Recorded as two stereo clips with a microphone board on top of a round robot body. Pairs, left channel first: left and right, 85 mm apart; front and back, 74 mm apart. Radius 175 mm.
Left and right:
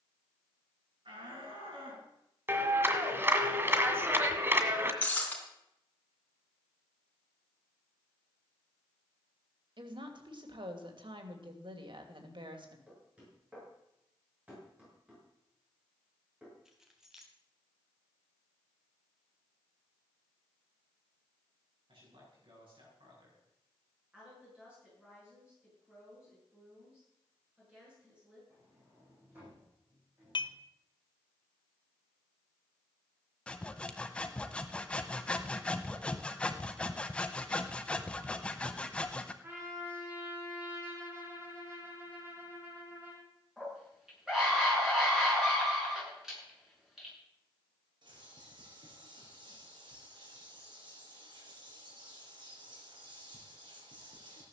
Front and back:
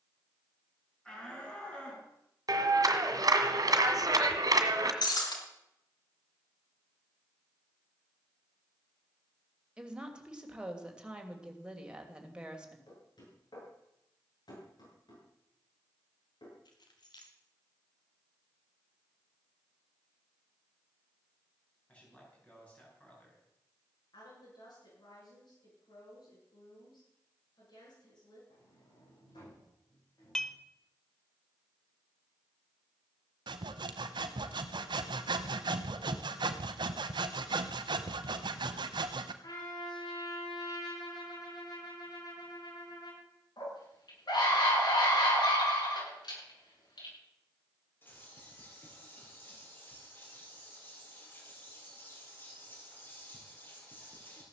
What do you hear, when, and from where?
1.1 s a shout: 75° right, 6.5 m
2.5 s a clap: 150° right, 1.9 m
5.0 s breaking glass: 15° left, 3.5 m
9.8 s a woman speaking: 105° right, 2.5 m
12.9 s knocking: 15° right, 8 m
16.6 s keys jangling: 10° right, 2.5 m
21.9 s a man speaking: 75° right, 8 m
24.1 s a woman speaking: 15° right, 9.5 m
28.5 s a sliding door: 25° right, 8.5 m
30.4 s dishes clattering: 80° left, 0.9 m
33.5 s sawing: 165° left, 0.6 m
39.4 s a trumpet: 30° right, 4.5 m
43.6 s a scream: 10° right, 8 m
48.0 s a bird: 65° right, 4.5 m